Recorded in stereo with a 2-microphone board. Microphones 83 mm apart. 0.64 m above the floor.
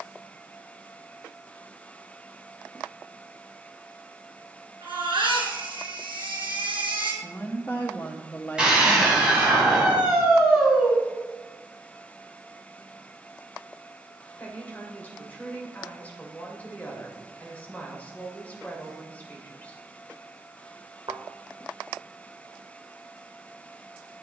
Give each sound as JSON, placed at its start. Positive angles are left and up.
{"t": 4.8, "sound": "a baby crying", "side_deg": -85, "distance_m": 3.5}
{"t": 7.2, "sound": "a woman speaking", "side_deg": 25, "distance_m": 1.1}
{"t": 8.6, "sound": "a scream", "side_deg": -10, "distance_m": 5.0}
{"t": 14.4, "sound": "a woman speaking", "side_deg": 20, "distance_m": 2.5}
{"t": 21.1, "sound": "a thud", "side_deg": -80, "distance_m": 1.0}